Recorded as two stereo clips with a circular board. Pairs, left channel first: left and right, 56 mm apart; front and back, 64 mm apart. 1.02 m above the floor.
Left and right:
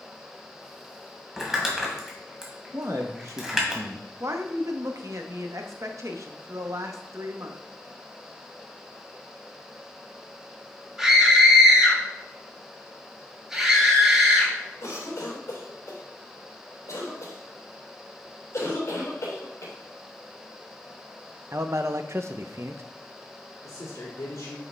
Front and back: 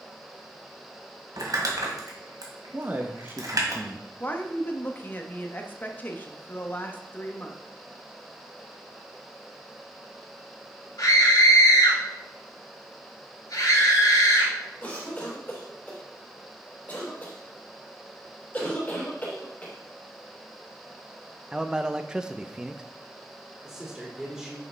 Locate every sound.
1.4 s crumpling: 170° right, 1.9 m
2.7 s a man speaking: 120° right, 0.8 m
4.2 s a woman speaking: 60° right, 1.0 m
11.0 s a scream: 5° right, 4 m
14.8 s a cough: 65° left, 3 m
21.5 s a man speaking: 100° right, 0.6 m
23.6 s a man speaking: 90° left, 2 m